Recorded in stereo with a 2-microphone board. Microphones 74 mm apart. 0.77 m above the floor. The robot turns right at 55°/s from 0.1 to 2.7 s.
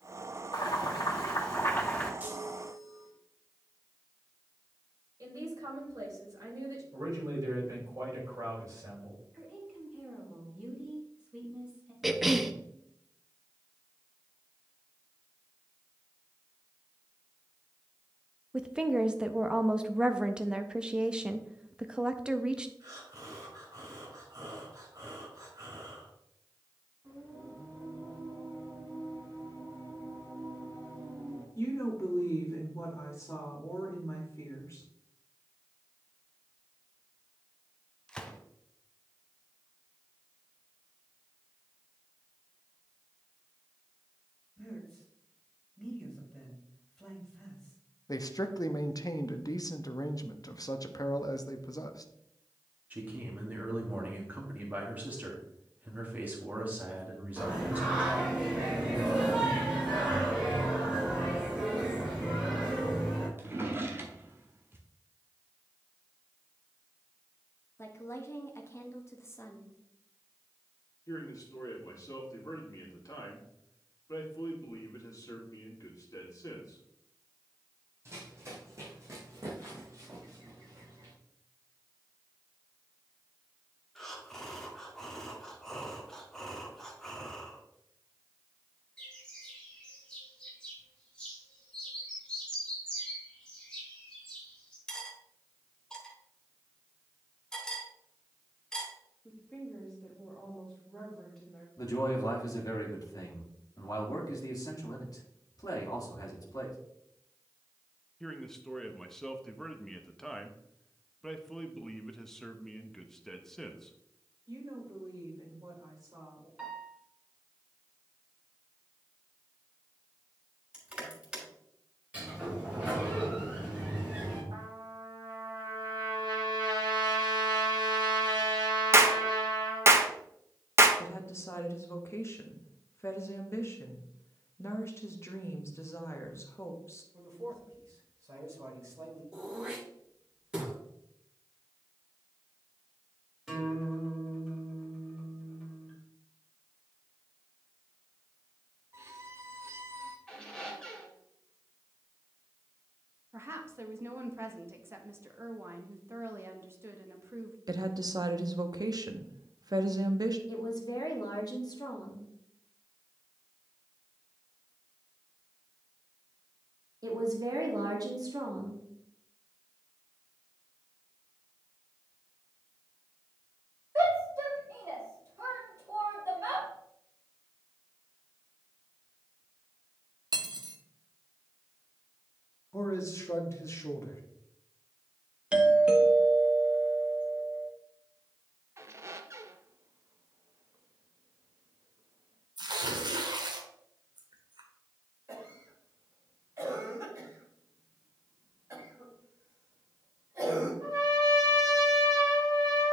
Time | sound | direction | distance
0.5 | boiling | 70° left (ahead or behind) | 2.5 m
2.2 | a chime | 20° right (ahead or behind) | 1.3 m
5.2 | a woman speaking | 50° right (ahead or behind) | 3 m
6.9 | a man speaking | 50° right (ahead or behind) | 4 m
9.3 | a woman speaking | 15° right (ahead or behind) | 3.5 m
12.0 | a cough | 5° right (ahead or behind) | 0.7 m
18.5 | a woman speaking | 10° right (ahead or behind) | 0.6 m
22.8 | breathing | 50° right (ahead or behind) | 4.5 m
27.0 | singing | 40° right (ahead or behind) | 4.5 m
31.6 | a woman speaking | 35° left (ahead or behind) | 1.9 m
38.1 | a gunshot | 10° left (ahead or behind) | 0.8 m
44.6 | a man speaking | 5° left (ahead or behind) | 3 m
48.1 | a man speaking | 55° left (ahead or behind) | 0.7 m
52.9 | a man speaking | 25° right (ahead or behind) | 1.6 m
57.4 | singing | 10° right (ahead or behind) | 3 m
63.4 | a drawer | 30° right (ahead or behind) | 1.1 m
67.8 | a woman speaking | 35° left (ahead or behind) | 1.2 m
71.1 | a man speaking | 50° left (ahead or behind) | 2 m
78.0 | running footsteps | 35° right (ahead or behind) | 2.5 m
84.0 | breathing | 5° left (ahead or behind) | 1.6 m
89.0 | a bird | 10° left (ahead or behind) | 3 m
94.9 | cutlery clinking | 10° left (ahead or behind) | 1.1 m
99.2 | a woman speaking | 10° left (ahead or behind) | 1.4 m
101.8 | a man speaking | 55° left (ahead or behind) | 1.7 m
108.2 | a man speaking | 5° left (ahead or behind) | 0.7 m
114.5 | a woman speaking | 60° right (ahead or behind) | 3 m
116.6 | a piano | 15° right (ahead or behind) | 1.7 m
120.7 | crushing | 15° right (ahead or behind) | 3 m
122.1 | a sliding door | 20° right (ahead or behind) | 3.5 m
124.5 | a trumpet | 80° right | 2 m
128.9 | a clap | 35° right (ahead or behind) | 0.9 m
131.0 | a woman speaking | 35° left (ahead or behind) | 1.1 m
137.1 | a man speaking | 45° right (ahead or behind) | 3 m
139.3 | throat clearing | 15° right (ahead or behind) | 2 m
143.5 | a guitar | 5° right (ahead or behind) | 3 m
148.9 | a violin | 35° right (ahead or behind) | 0.8 m
150.3 | a squeak | 10° left (ahead or behind) | 1.9 m
153.3 | a woman speaking | 35° right (ahead or behind) | 1.0 m
157.7 | a woman speaking | 60° right (ahead or behind) | 0.8 m
160.5 | a woman speaking | 60° left (ahead or behind) | 1.6 m
167.0 | a woman speaking | 55° right (ahead or behind) | 1.3 m
173.9 | a shout | 40° right (ahead or behind) | 4 m
180.3 | cutlery clinking | 70° right (ahead or behind) | 0.6 m
182.7 | a man speaking | 40° left (ahead or behind) | 1.1 m
185.5 | a doorbell | 15° right (ahead or behind) | 1.3 m
188.8 | a squeak | 40° right (ahead or behind) | 0.5 m
192.6 | tearing paper | 80° right | 1.1 m
195.3 | a cough | 40° right (ahead or behind) | 3.5 m
200.8 | a trumpet | 60° right (ahead or behind) | 2 m